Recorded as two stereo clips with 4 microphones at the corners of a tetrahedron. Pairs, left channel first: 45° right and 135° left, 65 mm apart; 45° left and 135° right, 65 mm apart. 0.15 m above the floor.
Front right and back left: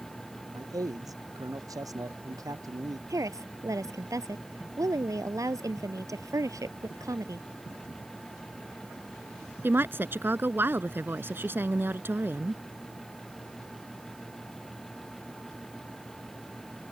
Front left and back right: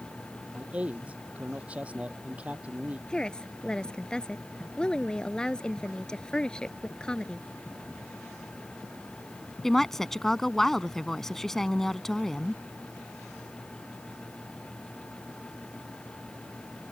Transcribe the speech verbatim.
On AIDS, Colonel Chestnut and Captain Lee. Paris, let us confess it, willingly allows infamy to furnish it with comedy. You might set Chicago wild with her voice if she sang in the auditorium.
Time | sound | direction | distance
0.5 | a man speaking | 155° left | ?
3.1 | a woman speaking | 120° left | ?
9.6 | a woman speaking | 125° left | ?